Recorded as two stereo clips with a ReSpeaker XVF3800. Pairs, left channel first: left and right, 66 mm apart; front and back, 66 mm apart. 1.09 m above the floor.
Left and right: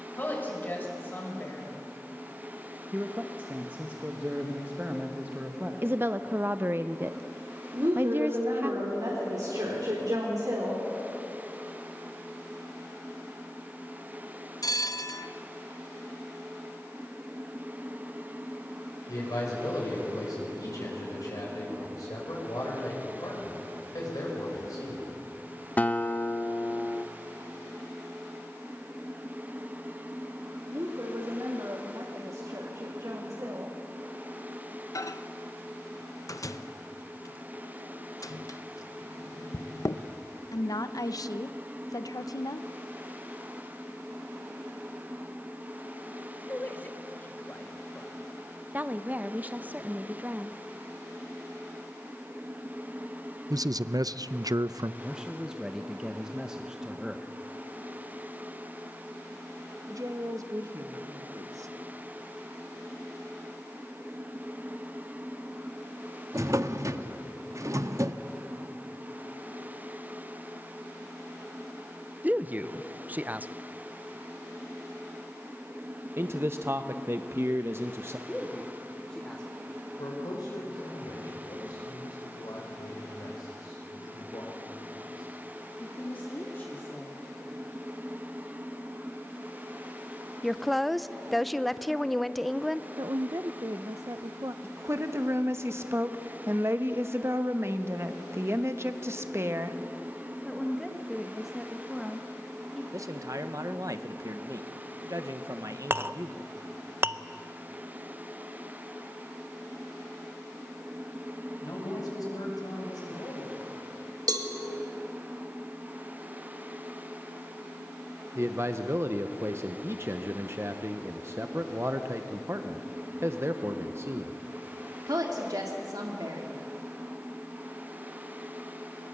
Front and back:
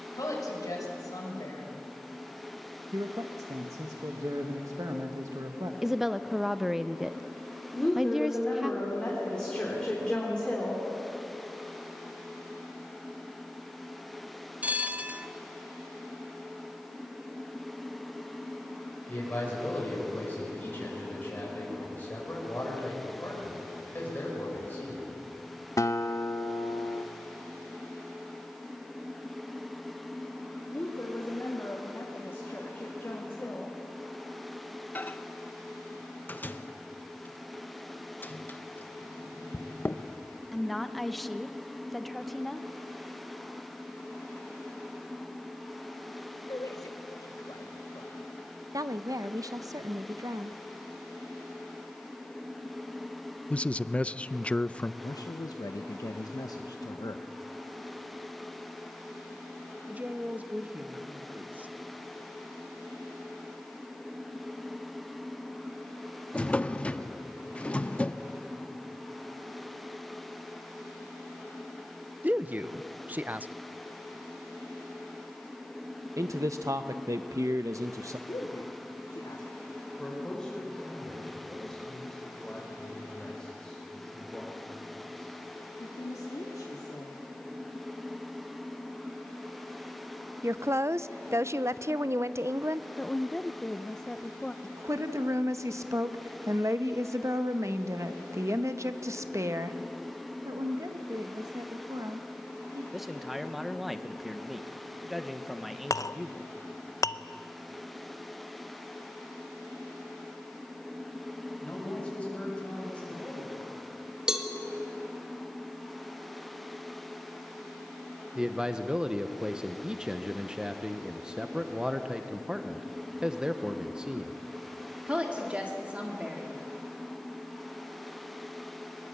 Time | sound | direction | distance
0.1 | a woman speaking | 30° left | 6.5 m
2.9 | a man speaking | 150° right | 1.4 m
5.8 | a woman speaking | 100° right | 0.5 m
7.7 | a woman speaking | 75° right | 4 m
14.6 | a bell | 115° left | 0.8 m
19.1 | a man speaking | 60° left | 6 m
25.8 | a guitar | 25° left | 1.1 m
30.7 | a woman speaking | 55° right | 2.5 m
35.0 | a microwave | 60° left | 0.8 m
40.5 | a woman speaking | 90° left | 0.9 m
46.5 | a man speaking | 30° left | 2 m
48.7 | a woman speaking | 150° right | 0.8 m
53.5 | a man speaking | 70° right | 0.5 m
55.0 | a man speaking | 10° right | 0.9 m
59.9 | a woman speaking | 115° right | 1.4 m
66.3 | a drawer | 65° right | 0.7 m
72.2 | a man speaking | 135° right | 0.5 m
76.2 | a man speaking | 140° right | 0.7 m
78.3 | a man speaking | 15° left | 1.5 m
80.0 | a man speaking | 80° left | 4 m
85.8 | a woman speaking | 30° left | 2.5 m
90.4 | a woman speaking | straight behind | 0.5 m
93.0 | a woman speaking | 80° right | 0.6 m
94.6 | a woman speaking | 135° right | 1.1 m
100.5 | a woman speaking | 175° right | 1.6 m
102.9 | a man speaking | 90° right | 1.2 m
105.9 | a clink | 35° right | 0.5 m
111.6 | a man speaking | 70° left | 8 m
114.3 | a cowbell | 100° right | 2.5 m
118.3 | a man speaking | 105° right | 0.9 m
125.1 | a woman speaking | 105° right | 2 m